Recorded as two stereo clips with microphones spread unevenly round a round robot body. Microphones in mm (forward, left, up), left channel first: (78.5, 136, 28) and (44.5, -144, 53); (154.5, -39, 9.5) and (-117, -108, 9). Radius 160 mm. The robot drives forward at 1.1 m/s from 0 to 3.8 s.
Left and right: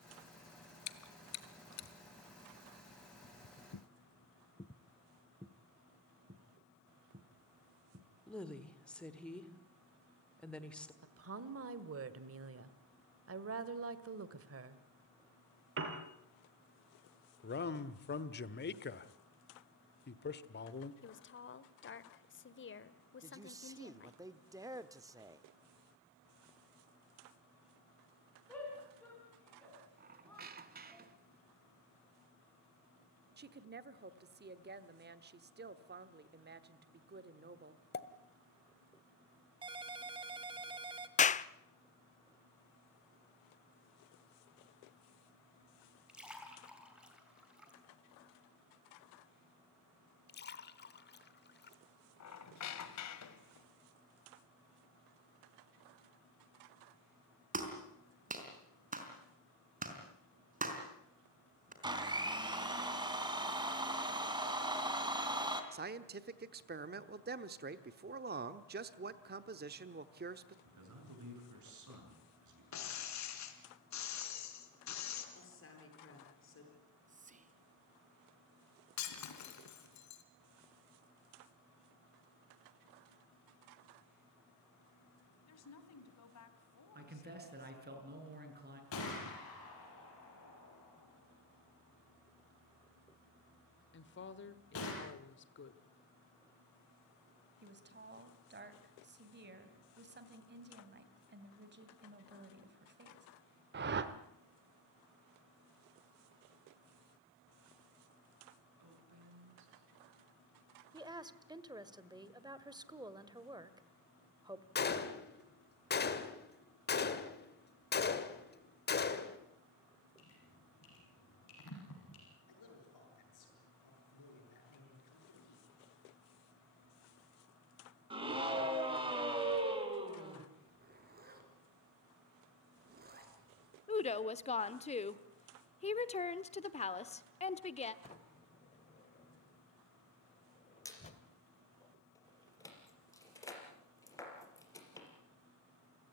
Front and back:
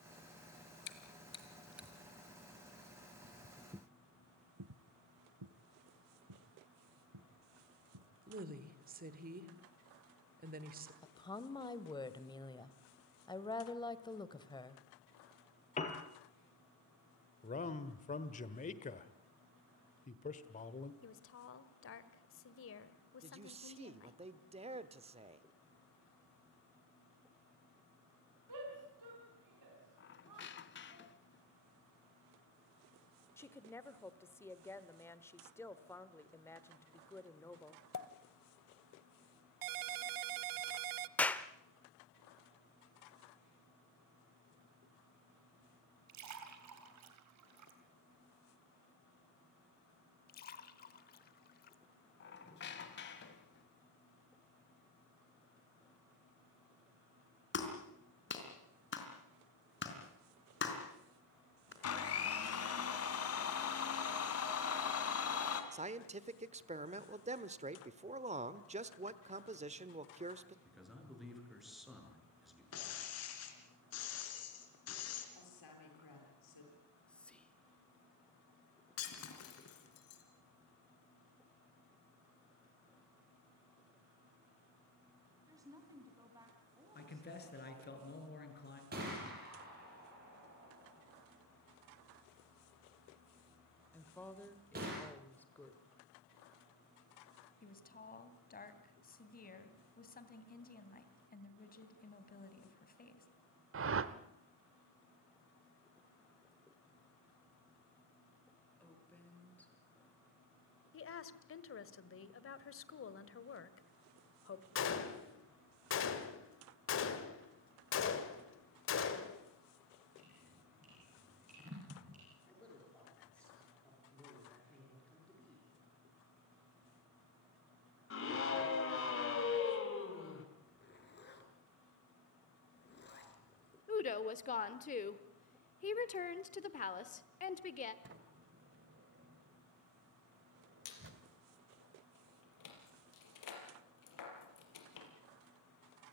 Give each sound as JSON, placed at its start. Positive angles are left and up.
{"t": 0.9, "sound": "chewing", "azimuth_deg": 65, "distance_m": 1.6}
{"t": 3.2, "sound": "footsteps", "azimuth_deg": 55, "distance_m": 1.1}
{"t": 8.3, "sound": "a woman speaking", "azimuth_deg": 160, "distance_m": 1.7}
{"t": 11.0, "sound": "a woman speaking", "azimuth_deg": -60, "distance_m": 1.6}
{"t": 15.8, "sound": "a piano", "azimuth_deg": -50, "distance_m": 3.5}
{"t": 17.4, "sound": "a man speaking", "azimuth_deg": 70, "distance_m": 1.3}
{"t": 21.0, "sound": "a woman speaking", "azimuth_deg": 50, "distance_m": 1.3}
{"t": 23.2, "sound": "a man speaking", "azimuth_deg": -170, "distance_m": 0.8}
{"t": 28.5, "sound": "a shout", "azimuth_deg": 170, "distance_m": 5.0}
{"t": 30.0, "sound": "a squeak", "azimuth_deg": -35, "distance_m": 1.0}
{"t": 33.4, "sound": "a woman speaking", "azimuth_deg": -60, "distance_m": 1.5}
{"t": 37.9, "sound": "a pop", "azimuth_deg": 40, "distance_m": 1.2}
{"t": 39.6, "sound": "a ringtone", "azimuth_deg": -170, "distance_m": 0.7}
{"t": 41.2, "sound": "a clap", "azimuth_deg": 95, "distance_m": 0.6}
{"t": 46.1, "sound": "a splash", "azimuth_deg": 175, "distance_m": 3.0}
{"t": 50.3, "sound": "a splash", "azimuth_deg": 60, "distance_m": 1.2}
{"t": 52.2, "sound": "a squeak", "azimuth_deg": 70, "distance_m": 1.9}
{"t": 57.5, "sound": "a clap", "azimuth_deg": -35, "distance_m": 4.5}
{"t": 61.8, "sound": "a blender", "azimuth_deg": -20, "distance_m": 3.0}
{"t": 65.7, "sound": "a man speaking", "azimuth_deg": -125, "distance_m": 1.1}
{"t": 70.7, "sound": "a man speaking", "azimuth_deg": -75, "distance_m": 7.5}
{"t": 72.7, "sound": "breaking glass", "azimuth_deg": 60, "distance_m": 3.5}
{"t": 75.3, "sound": "a woman speaking", "azimuth_deg": 40, "distance_m": 9.0}
{"t": 76.8, "sound": "whispering", "azimuth_deg": -65, "distance_m": 1.2}
{"t": 79.0, "sound": "breaking glass", "azimuth_deg": 65, "distance_m": 3.0}
{"t": 85.5, "sound": "a woman speaking", "azimuth_deg": 115, "distance_m": 2.5}
{"t": 87.0, "sound": "a man speaking", "azimuth_deg": -40, "distance_m": 5.5}
{"t": 88.9, "sound": "a gunshot", "azimuth_deg": 130, "distance_m": 6.5}
{"t": 93.9, "sound": "a woman speaking", "azimuth_deg": 95, "distance_m": 1.3}
{"t": 97.6, "sound": "a woman speaking", "azimuth_deg": -45, "distance_m": 3.0}
{"t": 103.7, "sound": "a whoosh", "azimuth_deg": -145, "distance_m": 1.0}
{"t": 108.8, "sound": "a woman speaking", "azimuth_deg": -70, "distance_m": 6.0}
{"t": 110.9, "sound": "a woman speaking", "azimuth_deg": -20, "distance_m": 1.7}
{"t": 114.8, "sound": "a gunshot", "azimuth_deg": 45, "distance_m": 1.9}
{"t": 120.2, "sound": "dripping", "azimuth_deg": 125, "distance_m": 7.5}
{"t": 122.5, "sound": "a man speaking", "azimuth_deg": 100, "distance_m": 8.0}
{"t": 128.1, "sound": "a scream", "azimuth_deg": -25, "distance_m": 3.0}
{"t": 130.6, "sound": "a zipper", "azimuth_deg": -40, "distance_m": 3.5}
{"t": 133.9, "sound": "a woman speaking", "azimuth_deg": 50, "distance_m": 1.0}
{"t": 138.0, "sound": "a sliding door", "azimuth_deg": 145, "distance_m": 1.7}
{"t": 140.8, "sound": "a squeak", "azimuth_deg": 5, "distance_m": 4.5}